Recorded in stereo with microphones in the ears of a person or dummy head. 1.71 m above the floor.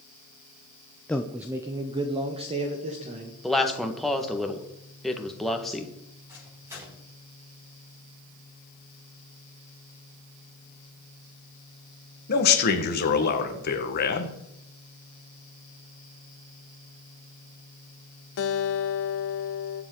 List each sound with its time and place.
1.1 s a man speaking: 5° left (ahead or behind), 0.6 m; by 3.3 s 30° right (ahead or behind), 2 m
3.4 s a woman speaking: centre (ahead or behind), 1.8 m
6.3 s a microwave: 15° right (ahead or behind), 6 m
12.3 s a man speaking: 50° left (ahead or behind), 1.8 m
18.4 s a guitar: 55° left (ahead or behind), 1.4 m